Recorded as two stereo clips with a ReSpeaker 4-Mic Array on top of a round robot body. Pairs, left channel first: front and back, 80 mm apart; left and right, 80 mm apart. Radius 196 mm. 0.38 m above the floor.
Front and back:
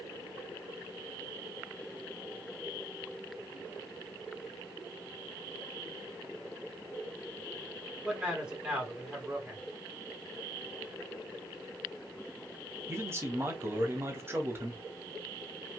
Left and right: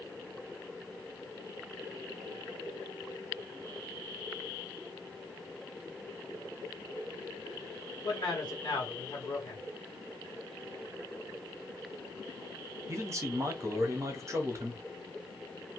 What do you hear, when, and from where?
8.0 s a man speaking: 95° left, 1.6 m
12.9 s a man speaking: 130° right, 1.3 m